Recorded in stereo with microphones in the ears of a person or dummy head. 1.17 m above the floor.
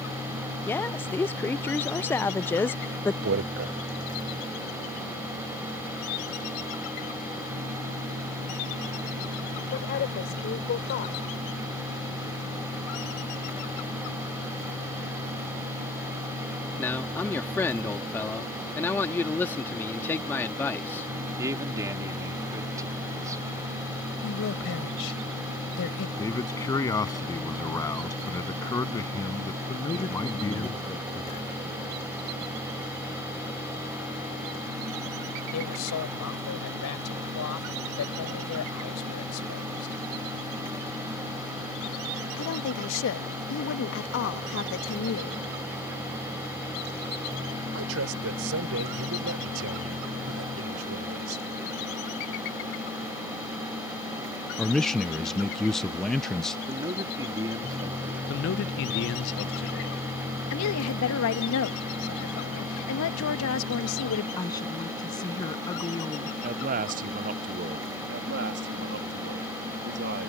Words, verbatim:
Yes, these creatures are savages, but What is that? What edifice can equal thought? Now, I'm your friend, old fellow, and I want you to listen to me and take my advice. Even Danny made good teammates. He will perish. Their David's curiosity was aroused, and it occurred to him that familiar might be in They were so muffled and wrapped in cloth that only their eyes were exposed. I don't think I should. You wouldn't at all have the Tenyu. I trust that someday you will let me tell you who the Our missionaries make use of lanterns. The noted Indians of the noted Indians of today. Amelia had better write a note and let George Osborne see what it. I should like to see her ugly old. At last he went up to work. At last he went up to work. His eyes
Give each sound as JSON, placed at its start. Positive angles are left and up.
{"t": 0.7, "sound": "a woman speaking", "side_deg": 5}
{"t": 3.2, "sound": "a man speaking", "side_deg": -55}
{"t": 9.7, "sound": "a woman speaking", "side_deg": 45}
{"t": 16.8, "sound": "a man speaking", "side_deg": 10}
{"t": 21.4, "sound": "a man speaking", "side_deg": -25}
{"t": 24.2, "sound": "a woman speaking", "side_deg": 65}
{"t": 26.2, "sound": "a man speaking", "side_deg": 15}
{"t": 29.7, "sound": "a man speaking", "side_deg": 25}
{"t": 35.5, "sound": "a man speaking", "side_deg": 85}
{"t": 42.4, "sound": "a woman speaking", "side_deg": 60}
{"t": 47.7, "sound": "a man speaking", "side_deg": -80}
{"t": 54.6, "sound": "a man speaking", "side_deg": -5}
{"t": 56.7, "sound": "a man speaking", "side_deg": -20}
{"t": 58.3, "sound": "a man speaking", "side_deg": 55}
{"t": 60.5, "sound": "a woman speaking", "side_deg": 70}
{"t": 64.4, "sound": "a woman speaking", "side_deg": 15}
{"t": 66.4, "sound": "a man speaking", "side_deg": -45}
{"t": 68.1, "sound": "a man speaking", "side_deg": -60}